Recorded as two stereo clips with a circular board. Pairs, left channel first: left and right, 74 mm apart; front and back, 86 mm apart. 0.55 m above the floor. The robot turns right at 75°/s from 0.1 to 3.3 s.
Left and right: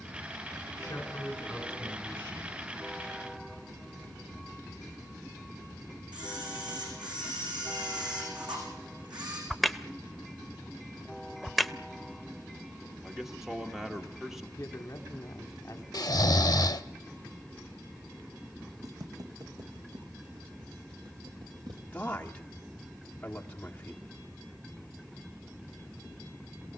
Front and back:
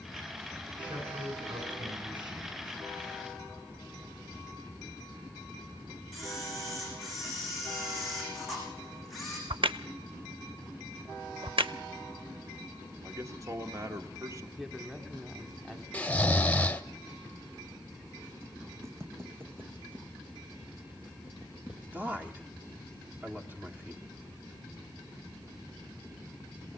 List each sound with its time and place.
0.8 s a man speaking: 105° left, 6.5 m; by 2.6 s 125° right, 6.5 m
6.1 s a camera shutter: 90° right, 7.5 m
9.5 s a crack: straight behind, 0.5 m
13.0 s a man speaking: 170° right, 1.6 m
14.6 s a man speaking: 95° left, 1.4 m
15.9 s snoring: 75° left, 0.8 m
18.8 s footsteps: 125° right, 2 m; by 21.8 s 100° right, 4 m
21.9 s a man speaking: 140° left, 1.4 m